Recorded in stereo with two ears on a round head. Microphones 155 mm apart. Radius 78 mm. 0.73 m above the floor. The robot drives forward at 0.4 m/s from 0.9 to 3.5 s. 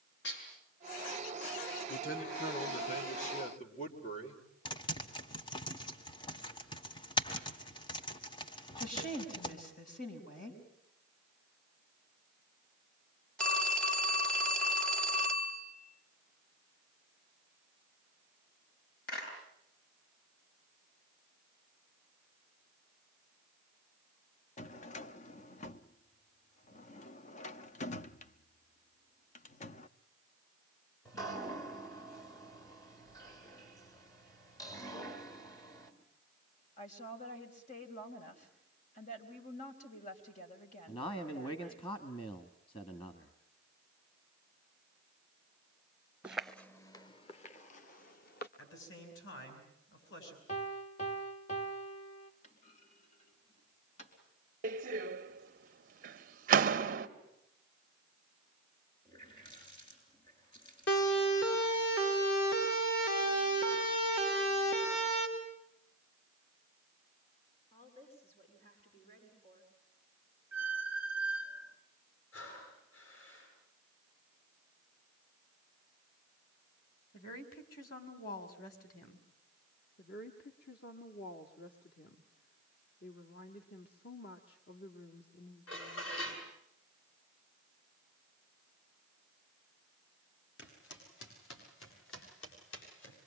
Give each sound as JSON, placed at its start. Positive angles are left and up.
{"t": 0.2, "sound": "dishes clattering", "side_deg": 70, "distance_m": 7.0}
{"t": 1.9, "sound": "a man speaking", "side_deg": 50, "distance_m": 3.0}
{"t": 4.7, "sound": "typing on a keyboard", "side_deg": 25, "distance_m": 1.5}
{"t": 8.7, "sound": "a woman speaking", "side_deg": 50, "distance_m": 6.0}
{"t": 13.4, "sound": "a phone ringing", "side_deg": 5, "distance_m": 1.9}
{"t": 19.1, "sound": "a clap", "side_deg": 55, "distance_m": 9.0}
{"t": 24.6, "sound": "a drawer", "side_deg": 40, "distance_m": 0.6}
{"t": 31.1, "sound": "dripping", "side_deg": 20, "distance_m": 3.5}
{"t": 36.8, "sound": "a woman speaking", "side_deg": 45, "distance_m": 4.0}
{"t": 40.9, "sound": "a man speaking", "side_deg": 30, "distance_m": 1.5}
{"t": 46.2, "sound": "footsteps", "side_deg": -5, "distance_m": 0.7}
{"t": 48.6, "sound": "a man speaking", "side_deg": 75, "distance_m": 9.0}
{"t": 50.5, "sound": "a piano", "side_deg": 35, "distance_m": 0.8}
{"t": 52.4, "sound": "a clunk", "side_deg": 40, "distance_m": 3.5}
{"t": 54.6, "sound": "a door slam", "side_deg": -50, "distance_m": 1.0}
{"t": 59.0, "sound": "a running tap", "side_deg": 30, "distance_m": 8.5}
{"t": 60.9, "sound": "a siren", "side_deg": 75, "distance_m": 4.0}
{"t": 67.7, "sound": "a woman speaking", "side_deg": 35, "distance_m": 7.0}
{"t": 70.5, "sound": "a squeak", "side_deg": -15, "distance_m": 1.3}
{"t": 72.3, "sound": "breathing", "side_deg": 85, "distance_m": 9.5}
{"t": 77.1, "sound": "a woman speaking", "side_deg": 55, "distance_m": 3.0}
{"t": 80.0, "sound": "a woman speaking", "side_deg": 65, "distance_m": 1.8}
{"t": 85.7, "sound": "dishes clattering", "side_deg": 85, "distance_m": 6.5}
{"t": 90.6, "sound": "footsteps", "side_deg": 75, "distance_m": 8.0}